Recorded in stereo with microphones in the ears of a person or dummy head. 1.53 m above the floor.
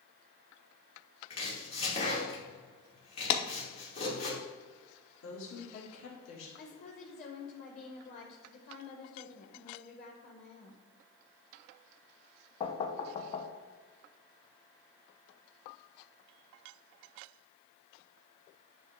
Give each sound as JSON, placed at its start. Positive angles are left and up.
{"t": 1.3, "sound": "chopping", "side_deg": 35, "distance_m": 1.9}
{"t": 3.3, "sound": "a clap", "side_deg": 55, "distance_m": 0.7}
{"t": 5.2, "sound": "a woman speaking", "side_deg": 80, "distance_m": 2.0}
{"t": 6.6, "sound": "a woman speaking", "side_deg": 45, "distance_m": 1.0}
{"t": 12.6, "sound": "knocking", "side_deg": 30, "distance_m": 0.6}